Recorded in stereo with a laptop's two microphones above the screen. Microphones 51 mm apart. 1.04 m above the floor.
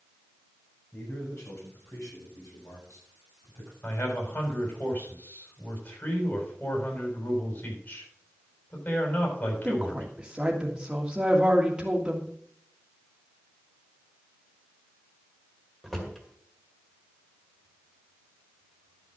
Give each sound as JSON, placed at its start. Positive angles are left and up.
{"t": 0.9, "sound": "a man speaking", "side_deg": 65, "distance_m": 6.0}
{"t": 3.8, "sound": "a man speaking", "side_deg": 40, "distance_m": 6.0}
{"t": 9.6, "sound": "a woman speaking", "side_deg": -15, "distance_m": 1.7}
{"t": 15.8, "sound": "a drawer", "side_deg": 5, "distance_m": 1.9}